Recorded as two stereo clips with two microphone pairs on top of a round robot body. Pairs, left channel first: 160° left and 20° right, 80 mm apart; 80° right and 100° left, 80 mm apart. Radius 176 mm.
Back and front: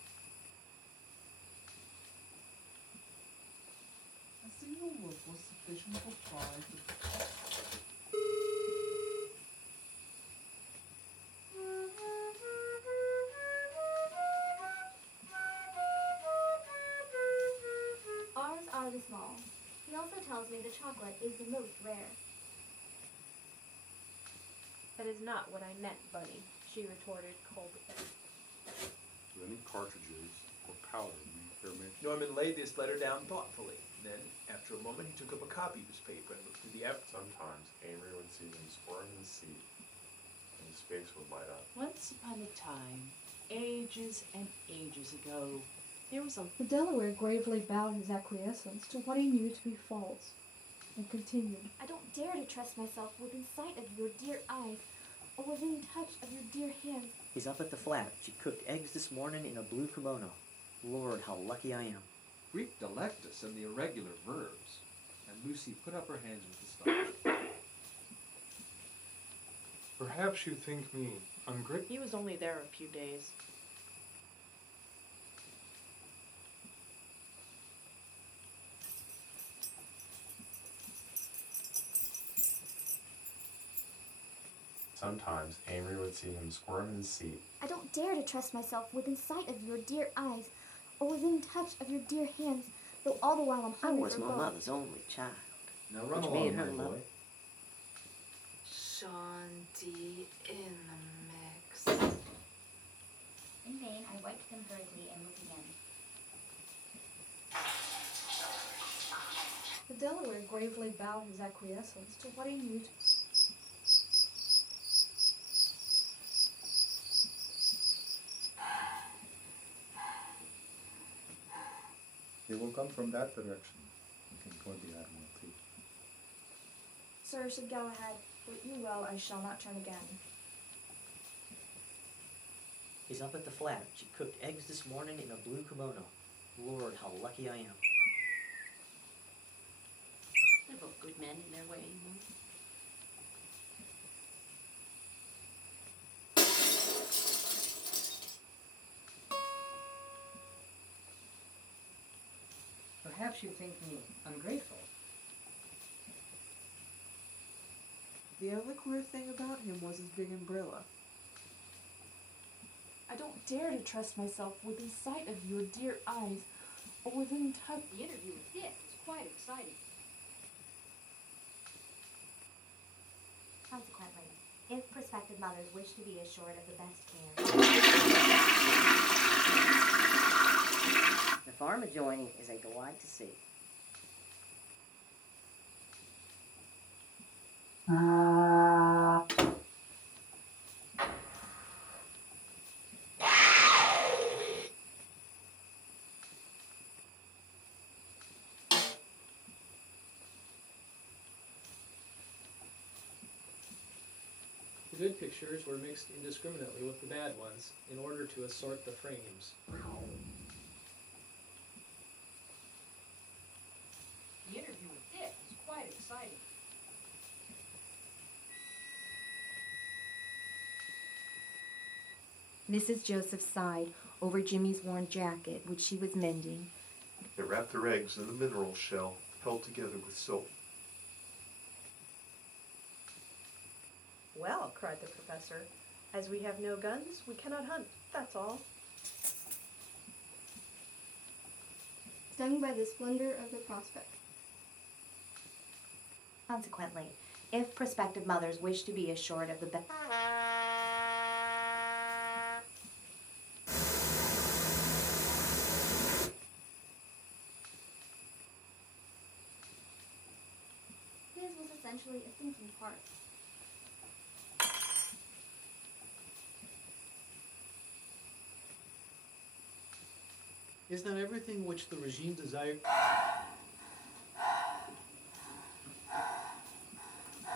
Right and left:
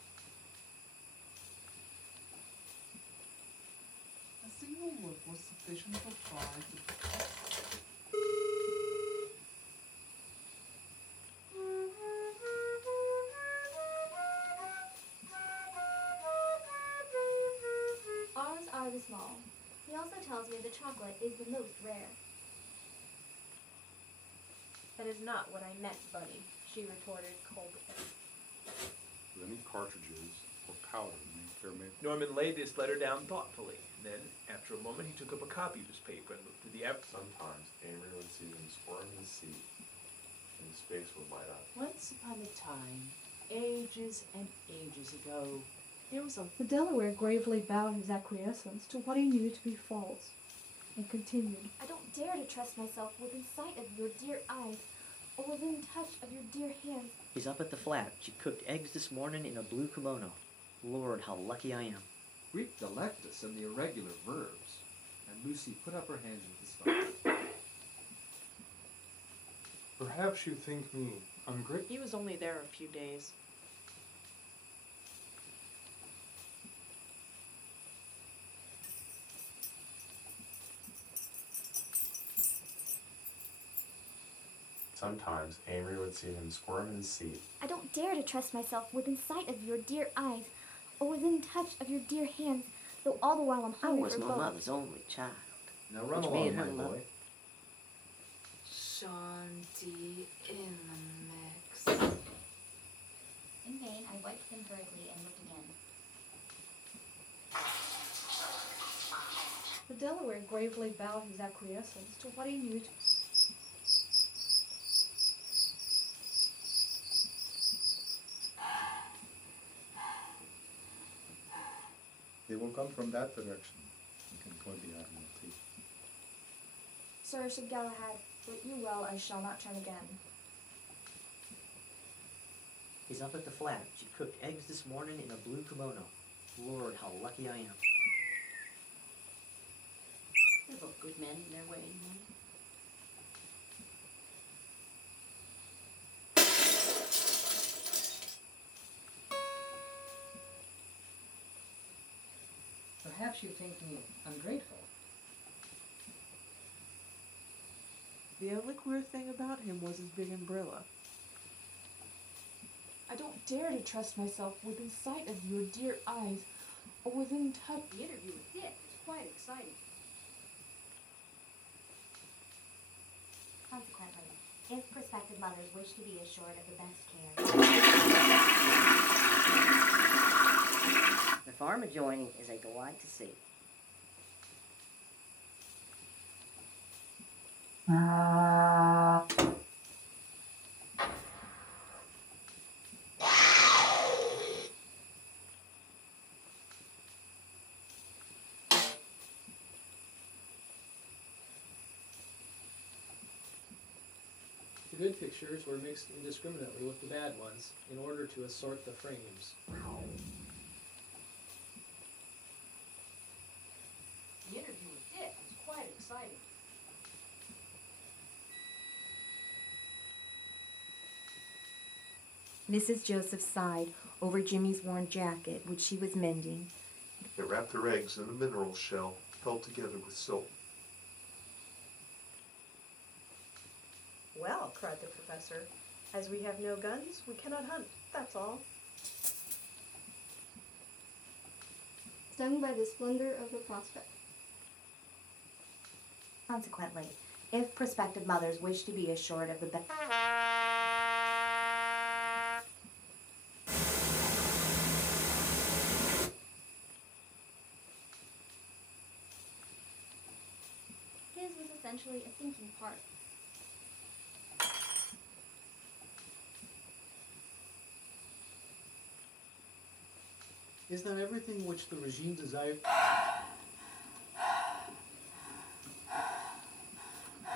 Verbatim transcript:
Assim não vou, posso deixar um pouco alto. Ours are the small. He also tells me the chocolate is the most rare. That is not what I meant, Bunny, she retorted coldly. Do any cartridges or powder make their make? Norman laid this letter down thoughtfully. Then, after a moment, he took up a copy of his paper and looked through the app. Sometimes Amory would see him squirm in the seat, and his face would light up. Once upon a time, ages and ages ago, there was a... The Delaware gravely bowed his acquiescence to what he knew to be false, and continued. I don't dare to trust myself within sight of your dear eyes, or within touch of your dear hands. He's up at the flat. She cooked eggs this morning in a blue kimono. Lord, how lucky I am. Greek delectus and the irregular verbs. And Lucy put up her hands with the stop. Perhaps you think me ungrateful. He was only there a few days. Sometimes Amory would see him squirm in his seat. I don't dare to trust myself within sight of your dear eyes, or within touch of your dear hands, though all the while I'm hungry for both. I was my mother's only child. Now run along, my boy. Shanti in the mix. In vain, I wiped them hurriedly and looked again. The Delaware gravely bowed his acquiescence to what he knew to... They will come from that direction. You can point the Admiralty. Sir, said Galahad, wit you well I shall not turn again. He's up at the flat. She cooked eggs this morning in a blue kimono. Lord, how lucky I am. They're both good men in their way, you know. Perhaps you think me ungrateful. The only queer thing about him was his big umbrella. I don't dare to trust myself within sight of your dear eyes, or within touch. The interview with Dick is quite exciting. Consequently, if prospective mothers wish to be assured of the best care, the farm adjoining is a delight to see. Uh. The good pictures were mixed indiscriminately with the bad ones in order to assort the frames. The interview with Dick was quite exciting. Missus Joseph sighed over Jimmy's worn jacket, which she was mending. They wrapped their eggs in a mineral shell held together with silk. Well, cried the professor, as we have no guns, we cannot hunt, that's all. Stung by the splendor of the prospect. Consequently, if prospective mothers wish to be assured of the best... His was essentially a thinking part. Is not everything which the regime desired...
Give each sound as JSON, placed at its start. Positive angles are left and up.
{"t": 4.4, "sound": "a woman speaking", "azimuth_deg": 180, "distance_m": 1.3}
{"t": 5.9, "sound": "a crack", "azimuth_deg": 180, "distance_m": 1.0}
{"t": 8.1, "sound": "a phone ringing", "azimuth_deg": -40, "distance_m": 0.8}
{"t": 11.5, "sound": "a flute", "azimuth_deg": -125, "distance_m": 2.0}
{"t": 18.4, "sound": "a woman speaking", "azimuth_deg": -135, "distance_m": 1.6}
{"t": 25.0, "sound": "a woman speaking", "azimuth_deg": -40, "distance_m": 1.2}
{"t": 27.9, "sound": "footsteps", "azimuth_deg": -65, "distance_m": 1.0}
{"t": 29.4, "sound": "a man speaking", "azimuth_deg": 125, "distance_m": 0.8}
{"t": 32.0, "sound": "a man speaking", "azimuth_deg": 145, "distance_m": 1.0}
{"t": 37.1, "sound": "a man speaking", "azimuth_deg": -100, "distance_m": 1.5}
{"t": 41.8, "sound": "a woman speaking", "azimuth_deg": -90, "distance_m": 1.4}
{"t": 46.6, "sound": "a woman speaking", "azimuth_deg": -160, "distance_m": 0.9}
{"t": 51.8, "sound": "a woman speaking", "azimuth_deg": -40, "distance_m": 1.2}
{"t": 57.4, "sound": "a man speaking", "azimuth_deg": 140, "distance_m": 0.7}
{"t": 62.5, "sound": "a man speaking", "azimuth_deg": -120, "distance_m": 0.7}
{"t": 66.8, "sound": "a cough", "azimuth_deg": 95, "distance_m": 0.8}
{"t": 70.0, "sound": "a man speaking", "azimuth_deg": -90, "distance_m": 1.0}
{"t": 71.9, "sound": "a woman speaking", "azimuth_deg": 30, "distance_m": 0.7}
{"t": 78.8, "sound": "keys jangling", "azimuth_deg": -50, "distance_m": 0.6}
{"t": 82.0, "sound": "keys jangling", "azimuth_deg": -100, "distance_m": 1.3}
{"t": 85.0, "sound": "a man speaking", "azimuth_deg": -120, "distance_m": 1.9}
{"t": 87.6, "sound": "a woman speaking", "azimuth_deg": 140, "distance_m": 0.7}
{"t": 93.8, "sound": "a woman speaking", "azimuth_deg": 110, "distance_m": 0.7}
{"t": 95.9, "sound": "a man speaking", "azimuth_deg": -140, "distance_m": 1.5}
{"t": 98.6, "sound": "a woman speaking", "azimuth_deg": -95, "distance_m": 1.5}
{"t": 101.9, "sound": "a thud", "azimuth_deg": -75, "distance_m": 1.3}
{"t": 103.6, "sound": "a woman speaking", "azimuth_deg": -75, "distance_m": 1.8}
{"t": 107.5, "sound": "dripping", "azimuth_deg": -115, "distance_m": 2.0}
{"t": 109.9, "sound": "a woman speaking", "azimuth_deg": -160, "distance_m": 1.5}
{"t": 113.0, "sound": "a bird", "azimuth_deg": -110, "distance_m": 1.4}
{"t": 118.6, "sound": "breathing", "azimuth_deg": -80, "distance_m": 0.9}
{"t": 122.5, "sound": "a man speaking", "azimuth_deg": 15, "distance_m": 0.7}
{"t": 127.2, "sound": "a woman speaking", "azimuth_deg": -135, "distance_m": 1.3}
{"t": 133.1, "sound": "a man speaking", "azimuth_deg": -105, "distance_m": 1.2}
{"t": 137.8, "sound": "a bird", "azimuth_deg": 80, "distance_m": 1.1}
{"t": 140.7, "sound": "a woman speaking", "azimuth_deg": -105, "distance_m": 1.2}
{"t": 146.4, "sound": "breaking glass", "azimuth_deg": 175, "distance_m": 0.9}
{"t": 149.3, "sound": "a guitar", "azimuth_deg": 10, "distance_m": 1.0}
{"t": 153.0, "sound": "a man speaking", "azimuth_deg": -70, "distance_m": 1.9}
{"t": 158.4, "sound": "a woman speaking", "azimuth_deg": 125, "distance_m": 0.7}
{"t": 163.1, "sound": "a woman speaking", "azimuth_deg": 105, "distance_m": 0.9}
{"t": 167.9, "sound": "a woman speaking", "azimuth_deg": -125, "distance_m": 1.5}
{"t": 173.7, "sound": "a woman speaking", "azimuth_deg": -75, "distance_m": 1.8}
{"t": 177.4, "sound": "a toilet flushing", "azimuth_deg": -115, "distance_m": 0.7}
{"t": 181.5, "sound": "a man speaking", "azimuth_deg": 120, "distance_m": 0.7}
{"t": 187.9, "sound": "frying", "azimuth_deg": 125, "distance_m": 0.7}
{"t": 189.3, "sound": "a door slam", "azimuth_deg": 85, "distance_m": 0.5}
{"t": 191.0, "sound": "an explosion", "azimuth_deg": -70, "distance_m": 1.1}
{"t": 193.2, "sound": "a scream", "azimuth_deg": -75, "distance_m": 0.8}
{"t": 198.7, "sound": "a snare drum", "azimuth_deg": 145, "distance_m": 1.2}
{"t": 204.9, "sound": "a man speaking", "azimuth_deg": -90, "distance_m": 1.0}
{"t": 209.7, "sound": "an explosion", "azimuth_deg": 145, "distance_m": 0.5}
{"t": 214.4, "sound": "a woman speaking", "azimuth_deg": -120, "distance_m": 2.0}
{"t": 218.5, "sound": "a flute", "azimuth_deg": 95, "distance_m": 0.6}
{"t": 222.7, "sound": "a woman speaking", "azimuth_deg": -135, "distance_m": 0.6}
{"t": 227.4, "sound": "a man speaking", "azimuth_deg": -80, "distance_m": 1.1}
{"t": 234.3, "sound": "a woman speaking", "azimuth_deg": -50, "distance_m": 0.9}
{"t": 239.0, "sound": "a dropped coin", "azimuth_deg": -125, "distance_m": 1.0}
{"t": 242.3, "sound": "a woman speaking", "azimuth_deg": -65, "distance_m": 1.5}
{"t": 246.5, "sound": "a woman speaking", "azimuth_deg": -115, "distance_m": 0.9}
{"t": 249.9, "sound": "a trumpet", "azimuth_deg": -175, "distance_m": 0.6}
{"t": 253.7, "sound": "ticking", "azimuth_deg": 125, "distance_m": 0.9}
{"t": 261.4, "sound": "a woman speaking", "azimuth_deg": 160, "distance_m": 1.1}
{"t": 264.6, "sound": "cutlery clinking", "azimuth_deg": 45, "distance_m": 0.5}
{"t": 270.9, "sound": "a man speaking", "azimuth_deg": -95, "distance_m": 1.1}
{"t": 272.8, "sound": "breathing", "azimuth_deg": 180, "distance_m": 1.3}